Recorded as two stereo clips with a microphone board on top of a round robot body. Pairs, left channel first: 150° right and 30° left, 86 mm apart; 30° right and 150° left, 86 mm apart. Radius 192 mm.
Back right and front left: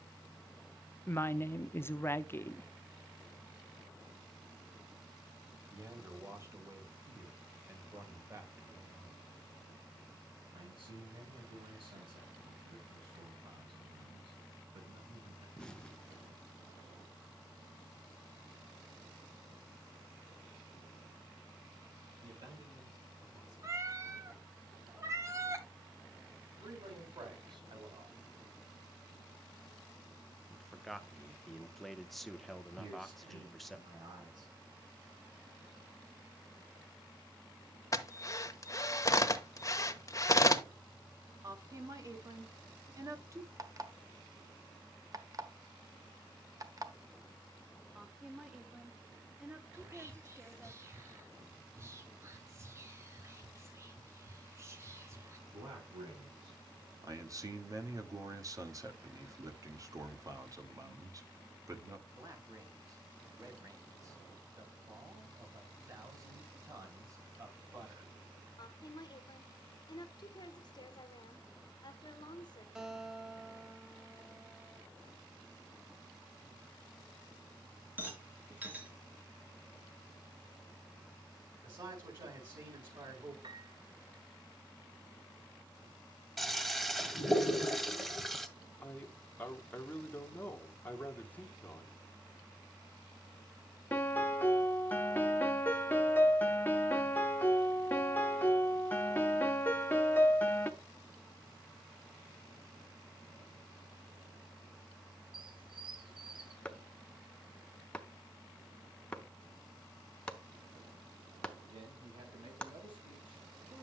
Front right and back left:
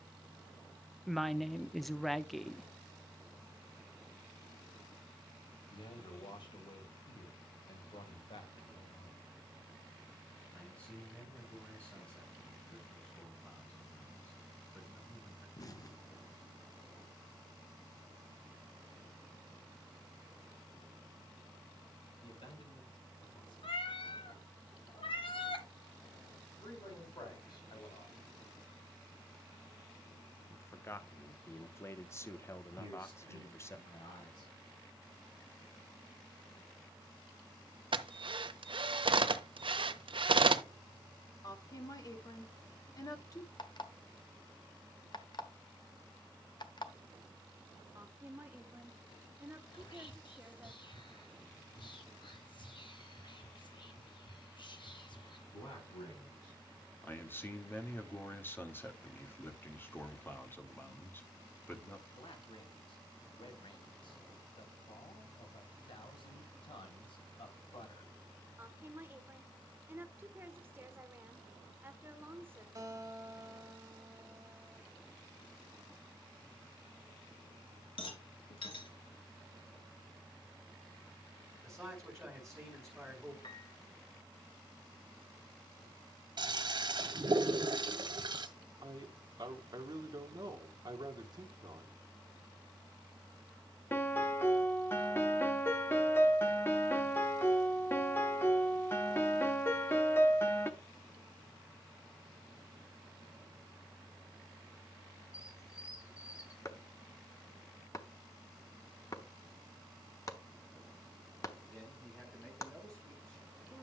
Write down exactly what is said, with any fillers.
My name is Raggy. The anger washed away fear and brought him back to the moment. I had seen many a glorious sunset drift before clouds and winds, but no human had touched it. The Abandonment of Massena. Three living frames, I went on. I'd forgotten that the inflated suit held enough Tears oxygen for seven. My eyes. Off came my apron, and up to off came my apron, and up two pairs of stairs that black rings. I had seen many a glorious sunset beneath lifting storm clouds of the mountains, but no black rings, red rings, the fall of a thousand tons of butter. Off came my apron, and up two pairs of stairs I ran, after a long search. The signs which I had seen inspired hope. I, I, I really don't know. I rather think not. Again, he had to make another speech.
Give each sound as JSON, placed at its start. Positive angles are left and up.
{"t": 1.1, "sound": "a woman speaking", "azimuth_deg": -115, "distance_m": 0.9}
{"t": 5.7, "sound": "a man speaking", "azimuth_deg": -25, "distance_m": 2.5}
{"t": 10.5, "sound": "a man speaking", "azimuth_deg": 40, "distance_m": 4.5}
{"t": 15.6, "sound": "an explosion", "azimuth_deg": -70, "distance_m": 1.1}
{"t": 22.2, "sound": "a man speaking", "azimuth_deg": -5, "distance_m": 6.0}
{"t": 23.6, "sound": "a cat meowing", "azimuth_deg": -25, "distance_m": 1.3}
{"t": 26.6, "sound": "a man speaking", "azimuth_deg": 5, "distance_m": 3.5}
{"t": 30.5, "sound": "a man speaking", "azimuth_deg": -60, "distance_m": 1.1}
{"t": 32.8, "sound": "a man speaking", "azimuth_deg": 10, "distance_m": 7.5}
{"t": 37.9, "sound": "a drill", "azimuth_deg": 160, "distance_m": 1.0}
{"t": 41.4, "sound": "a woman speaking", "azimuth_deg": -5, "distance_m": 2.0}
{"t": 43.6, "sound": "an alarm clock", "azimuth_deg": -10, "distance_m": 1.3}
{"t": 48.0, "sound": "a woman speaking", "azimuth_deg": 100, "distance_m": 1.2}
{"t": 49.7, "sound": "whispering", "azimuth_deg": -25, "distance_m": 2.5}
{"t": 55.5, "sound": "a man speaking", "azimuth_deg": 5, "distance_m": 6.5}
{"t": 57.0, "sound": "a man speaking", "azimuth_deg": 20, "distance_m": 1.8}
{"t": 62.1, "sound": "a man speaking", "azimuth_deg": -20, "distance_m": 3.0}
{"t": 68.6, "sound": "a woman speaking", "azimuth_deg": -150, "distance_m": 1.5}
{"t": 72.8, "sound": "a guitar", "azimuth_deg": 110, "distance_m": 2.0}
{"t": 78.0, "sound": "a rattle", "azimuth_deg": -40, "distance_m": 3.0}
{"t": 81.6, "sound": "a man speaking", "azimuth_deg": 55, "distance_m": 4.0}
{"t": 83.4, "sound": "a piano", "azimuth_deg": 5, "distance_m": 1.2}
{"t": 86.4, "sound": "a toilet flushing", "azimuth_deg": 120, "distance_m": 1.6}
{"t": 88.8, "sound": "a man speaking", "azimuth_deg": 145, "distance_m": 1.5}
{"t": 93.9, "sound": "a piano", "azimuth_deg": -85, "distance_m": 1.3}
{"t": 105.3, "sound": "a squeak", "azimuth_deg": 20, "distance_m": 1.8}
{"t": 106.7, "sound": "chopping", "azimuth_deg": -75, "distance_m": 1.3}
{"t": 111.7, "sound": "a man speaking", "azimuth_deg": 45, "distance_m": 3.5}